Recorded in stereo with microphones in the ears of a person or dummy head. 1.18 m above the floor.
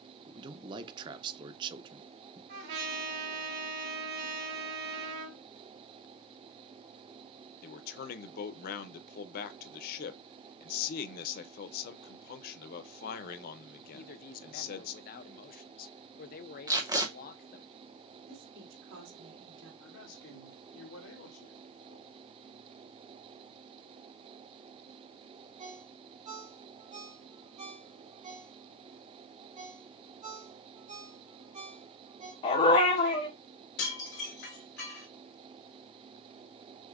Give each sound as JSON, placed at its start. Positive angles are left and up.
{"t": 0.3, "sound": "a man speaking", "side_deg": -25, "distance_m": 0.6}
{"t": 2.5, "sound": "a trumpet", "side_deg": -60, "distance_m": 2.5}
{"t": 7.6, "sound": "a man speaking", "side_deg": 55, "distance_m": 0.7}
{"t": 13.9, "sound": "a man speaking", "side_deg": 45, "distance_m": 0.5}
{"t": 16.7, "sound": "tape being pulled", "side_deg": -20, "distance_m": 0.7}
{"t": 18.3, "sound": "a woman speaking", "side_deg": -90, "distance_m": 3.0}
{"t": 19.8, "sound": "a man speaking", "side_deg": 70, "distance_m": 1.9}
{"t": 25.6, "sound": "a ringtone", "side_deg": -45, "distance_m": 1.7}
{"t": 32.4, "sound": "a dog barking", "side_deg": 25, "distance_m": 1.2}
{"t": 33.8, "sound": "dishes clattering", "side_deg": 50, "distance_m": 2.0}